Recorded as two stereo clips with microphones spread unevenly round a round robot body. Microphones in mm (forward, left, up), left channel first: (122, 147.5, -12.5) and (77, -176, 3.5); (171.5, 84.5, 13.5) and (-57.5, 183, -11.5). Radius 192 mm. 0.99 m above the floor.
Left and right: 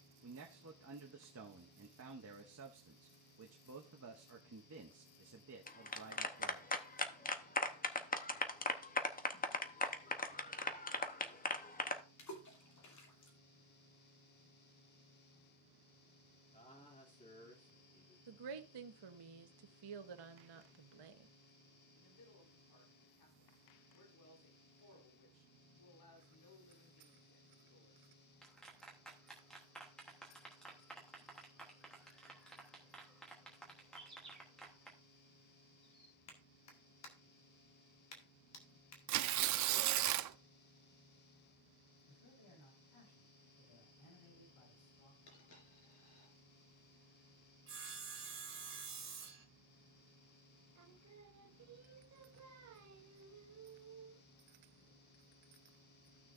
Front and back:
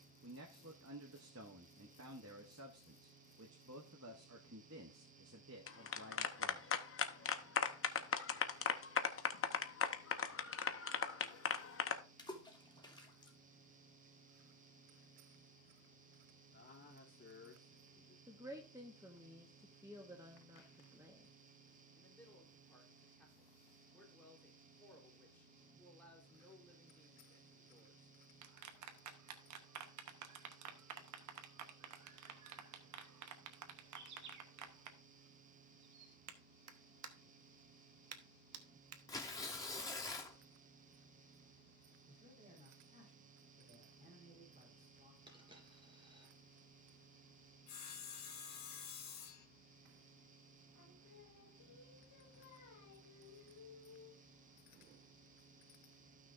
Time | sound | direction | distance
0.2 | a man speaking | 155° right | 0.6 m
5.7 | a clap | 15° left | 1.0 m
12.2 | a splash | 50° left | 2.5 m
16.5 | a man speaking | 15° left | 2.5 m
18.3 | a woman speaking | 125° right | 1.0 m
21.9 | a man speaking | 60° left | 3.5 m
28.4 | a clap | 170° left | 0.9 m
34.0 | a bird | 170° left | 1.7 m
36.3 | a clap | 135° left | 1.1 m
39.1 | tearing paper | 95° right | 0.6 m
42.1 | a man speaking | 95° left | 4.5 m
45.3 | a dropped coin | 85° left | 3.5 m
47.7 | sawing | 50° right | 2.5 m
50.8 | singing | 60° right | 1.2 m